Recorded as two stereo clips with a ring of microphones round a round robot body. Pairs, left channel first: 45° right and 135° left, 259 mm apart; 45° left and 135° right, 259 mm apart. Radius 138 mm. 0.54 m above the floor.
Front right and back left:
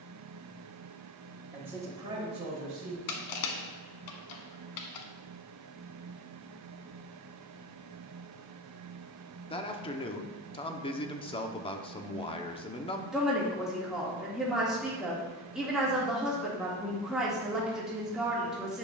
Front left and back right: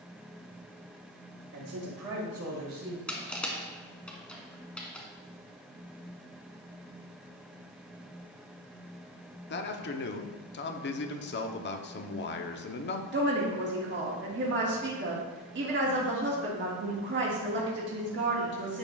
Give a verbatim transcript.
And since a private soldier seeks That afternoon, Tom busied himself about some wires and another. Dominic was he called, and him I speak of, even as of the husbandman whom Christ elected to his garden to assist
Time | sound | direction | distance
1.5 | a man speaking | 140° right | 2.5 m
3.1 | crushing | 40° right | 1.1 m
9.5 | a man speaking | 20° left | 0.9 m
13.1 | a woman speaking | 140° right | 1.6 m